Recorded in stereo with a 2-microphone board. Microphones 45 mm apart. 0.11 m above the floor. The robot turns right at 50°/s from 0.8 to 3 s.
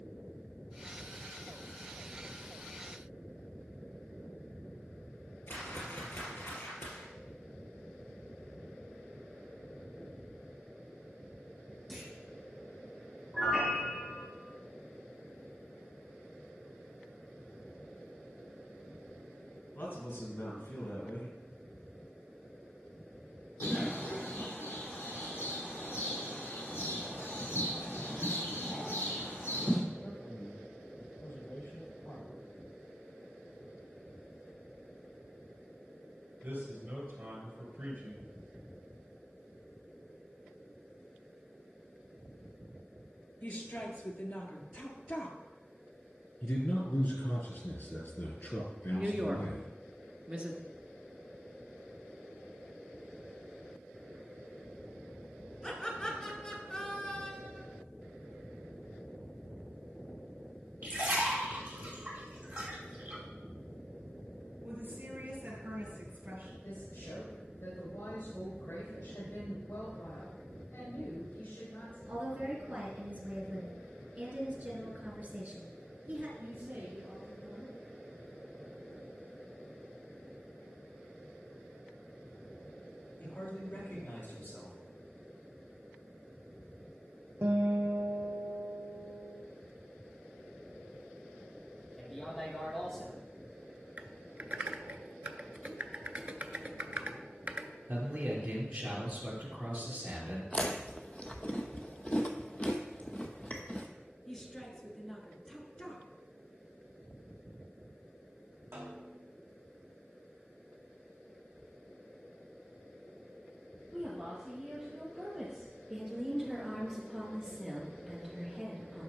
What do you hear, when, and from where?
5.5 s a whoosh: 55° left (ahead or behind), 3 m
11.9 s a clunk: centre (ahead or behind), 3.5 m
13.3 s a piano: centre (ahead or behind), 4.5 m
19.8 s a man speaking: 60° left (ahead or behind), 3 m
23.6 s a bird: 65° left (ahead or behind), 2.5 m
30.0 s a man speaking: 65° left (ahead or behind), 3.5 m
36.4 s a man speaking: 50° right (ahead or behind), 2.5 m
43.4 s a woman speaking: 45° left (ahead or behind), 1.6 m
46.4 s a man speaking: 50° left (ahead or behind), 2.5 m
48.9 s a woman speaking: 30° right (ahead or behind), 1.2 m
55.6 s laughter: 20° left (ahead or behind), 1.5 m
60.8 s a splash: 40° right (ahead or behind), 2.5 m
64.6 s a woman speaking: 50° right (ahead or behind), 2.5 m
66.6 s a woman speaking: 70° left (ahead or behind), 3.5 m
72.1 s a woman speaking: 40° right (ahead or behind), 2 m
76.4 s a woman speaking: 55° right (ahead or behind), 2.5 m
83.2 s a man speaking: 50° left (ahead or behind), 4 m
87.4 s a guitar: 75° right (ahead or behind), 1.3 m
92.0 s a man speaking: 15° left (ahead or behind), 3 m
94.0 s typing on a keyboard: 35° right (ahead or behind), 0.6 m
97.9 s a man speaking: 45° right (ahead or behind), 2.5 m
100.5 s chewing: 30° left (ahead or behind), 0.8 m
104.3 s a woman speaking: 15° left (ahead or behind), 1.4 m
108.7 s a snare drum: 60° right (ahead or behind), 2.5 m
113.9 s a woman speaking: 10° right (ahead or behind), 2 m
115.9 s a woman speaking: 15° right (ahead or behind), 2.5 m